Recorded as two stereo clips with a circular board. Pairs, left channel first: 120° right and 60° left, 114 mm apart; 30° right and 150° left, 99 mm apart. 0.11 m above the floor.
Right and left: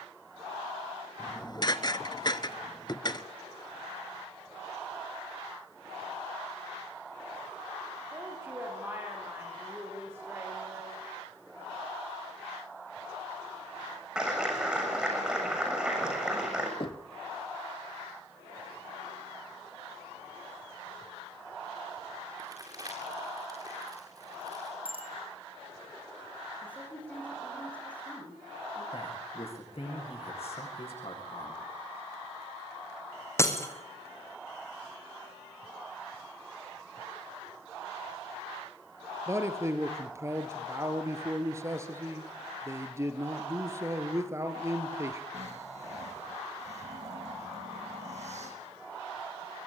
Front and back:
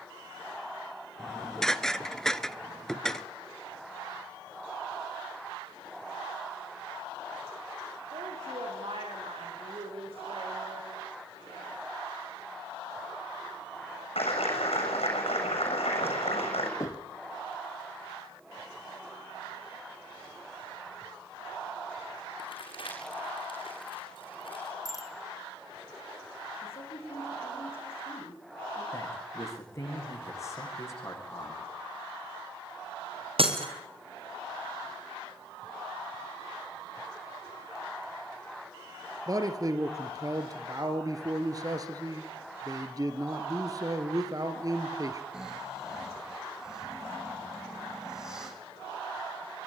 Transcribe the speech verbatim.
Was the thing he had set his heart upon. But if they were compelled to bow before necessity, they did not do so without impatience.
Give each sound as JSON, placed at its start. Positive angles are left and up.
{"t": 1.2, "sound": "dishes clattering", "azimuth_deg": -110, "distance_m": 1.1}
{"t": 8.1, "sound": "a woman speaking", "azimuth_deg": 130, "distance_m": 10.0}
{"t": 14.2, "sound": "a clap", "azimuth_deg": -20, "distance_m": 7.5}
{"t": 16.8, "sound": "knocking", "azimuth_deg": -85, "distance_m": 2.5}
{"t": 22.4, "sound": "crumpling", "azimuth_deg": 5, "distance_m": 8.5}
{"t": 24.9, "sound": "a bicycle bell", "azimuth_deg": 25, "distance_m": 4.0}
{"t": 26.6, "sound": "a woman speaking", "azimuth_deg": -45, "distance_m": 8.0}
{"t": 28.9, "sound": "a man speaking", "azimuth_deg": -90, "distance_m": 9.0}
{"t": 33.4, "sound": "breaking glass", "azimuth_deg": 175, "distance_m": 4.0}
{"t": 39.3, "sound": "a man speaking", "azimuth_deg": 115, "distance_m": 2.5}
{"t": 45.3, "sound": "snoring", "azimuth_deg": 65, "distance_m": 6.5}